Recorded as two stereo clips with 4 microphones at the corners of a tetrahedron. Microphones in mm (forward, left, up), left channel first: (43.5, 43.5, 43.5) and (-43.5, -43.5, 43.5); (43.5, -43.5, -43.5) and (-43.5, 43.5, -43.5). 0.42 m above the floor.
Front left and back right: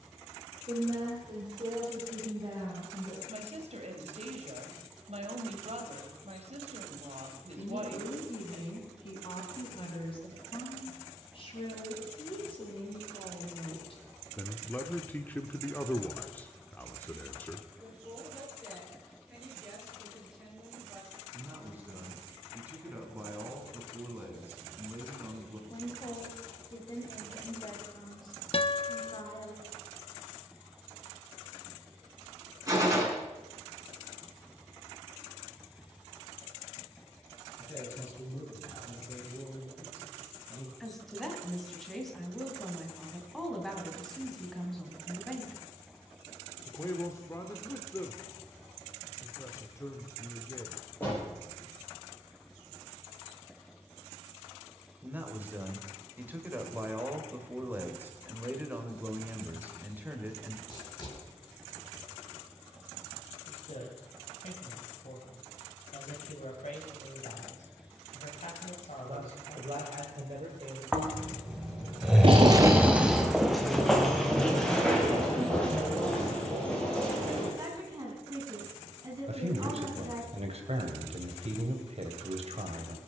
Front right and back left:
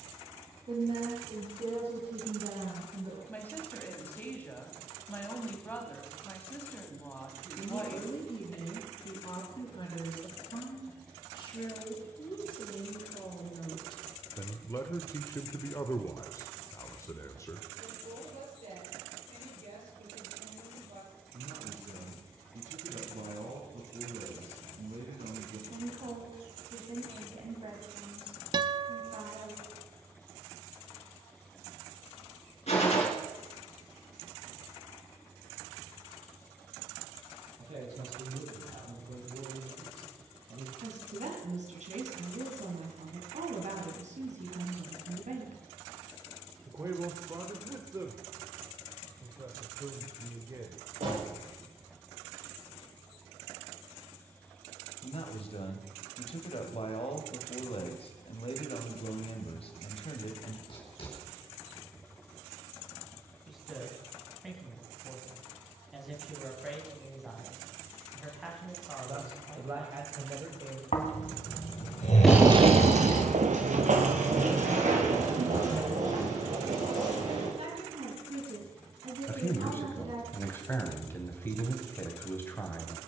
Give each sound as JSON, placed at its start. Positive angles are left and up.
{"t": 0.7, "sound": "a woman speaking", "azimuth_deg": 180, "distance_m": 3.0}
{"t": 3.3, "sound": "a woman speaking", "azimuth_deg": -120, "distance_m": 3.0}
{"t": 7.6, "sound": "a woman speaking", "azimuth_deg": 5, "distance_m": 4.5}
{"t": 14.4, "sound": "a man speaking", "azimuth_deg": -20, "distance_m": 0.9}
{"t": 17.8, "sound": "a woman speaking", "azimuth_deg": 140, "distance_m": 7.5}
{"t": 21.3, "sound": "a man speaking", "azimuth_deg": 150, "distance_m": 4.0}
{"t": 25.7, "sound": "a woman speaking", "azimuth_deg": 100, "distance_m": 2.5}
{"t": 28.5, "sound": "a guitar", "azimuth_deg": 85, "distance_m": 0.5}
{"t": 32.7, "sound": "a gunshot", "azimuth_deg": -75, "distance_m": 3.5}
{"t": 37.6, "sound": "a man speaking", "azimuth_deg": 110, "distance_m": 7.5}
{"t": 40.8, "sound": "a woman speaking", "azimuth_deg": 135, "distance_m": 3.0}
{"t": 46.7, "sound": "a man speaking", "azimuth_deg": 95, "distance_m": 1.3}
{"t": 51.0, "sound": "a door slam", "azimuth_deg": 120, "distance_m": 9.5}
{"t": 55.0, "sound": "a man speaking", "azimuth_deg": -65, "distance_m": 2.0}
{"t": 60.7, "sound": "writing", "azimuth_deg": -5, "distance_m": 4.5}
{"t": 63.5, "sound": "a man speaking", "azimuth_deg": 45, "distance_m": 2.5}
{"t": 69.1, "sound": "a man speaking", "azimuth_deg": -170, "distance_m": 2.5}
{"t": 70.9, "sound": "snoring", "azimuth_deg": -50, "distance_m": 2.5}
{"t": 72.2, "sound": "footsteps", "azimuth_deg": -130, "distance_m": 0.5}
{"t": 77.6, "sound": "a woman speaking", "azimuth_deg": 165, "distance_m": 4.5}
{"t": 79.3, "sound": "a man speaking", "azimuth_deg": -115, "distance_m": 2.5}